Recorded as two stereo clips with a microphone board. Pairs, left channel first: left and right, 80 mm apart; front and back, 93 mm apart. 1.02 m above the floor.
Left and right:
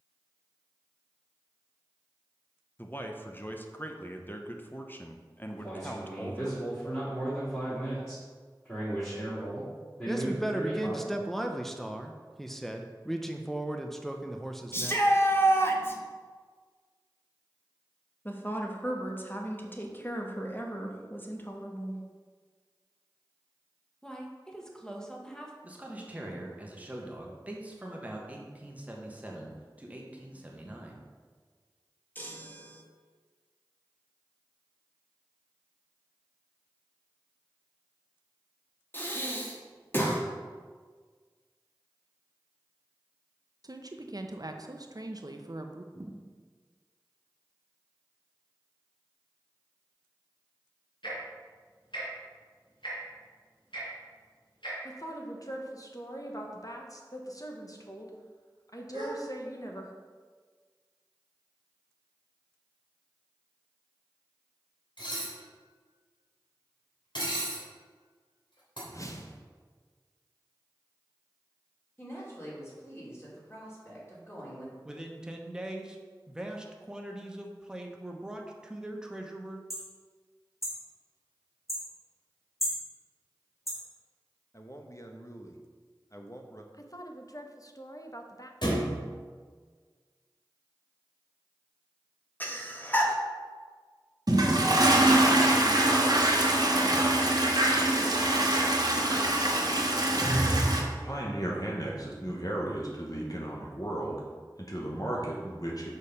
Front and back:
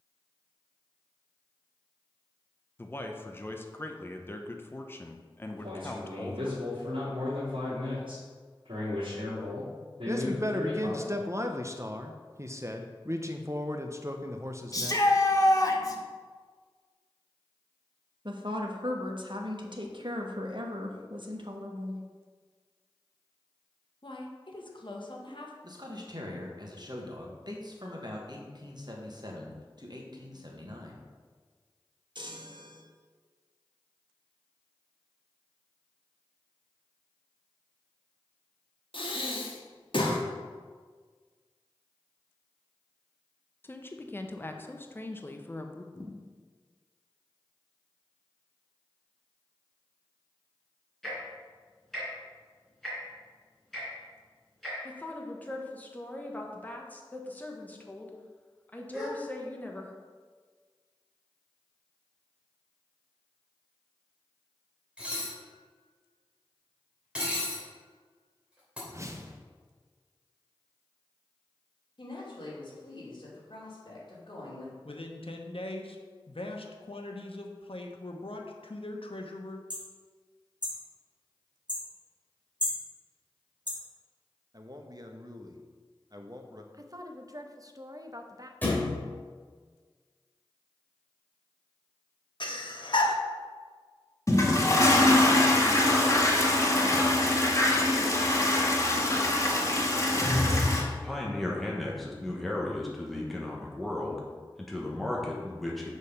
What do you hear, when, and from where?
2.8 s a man speaking: 45° left, 0.7 m
5.5 s a man speaking: 155° left, 3 m
10.1 s a man speaking: 175° left, 0.6 m
14.7 s a shout: 40° left, 1.1 m
18.2 s a woman speaking: 155° left, 1.1 m
24.0 s a woman speaking: 10° left, 1.2 m
25.6 s a man speaking: 155° right, 1.3 m
32.1 s a chime: 155° left, 1.0 m
38.9 s breathing: 25° left, 1.4 m
43.6 s a woman speaking: 60° right, 0.7 m
45.9 s a thud: 40° right, 1.2 m
51.0 s ticking: 85° left, 3 m
54.8 s a woman speaking: 70° left, 1.1 m
58.9 s a gasp: 100° right, 2 m
65.0 s dishes clattering: 100° left, 3 m
68.9 s a whoosh: 130° left, 0.7 m
72.0 s a woman speaking: 30° left, 3 m
74.8 s a man speaking: 10° right, 1.0 m
79.7 s hammering: 140° left, 1.5 m
84.5 s a man speaking: 135° left, 0.8 m
86.7 s a woman speaking: 130° left, 0.7 m
88.6 s a thud: 70° left, 2.5 m
92.4 s breathing: 25° left, 0.9 m
94.3 s a toilet flushing: 55° right, 1.3 m
100.9 s a man speaking: 90° left, 1.1 m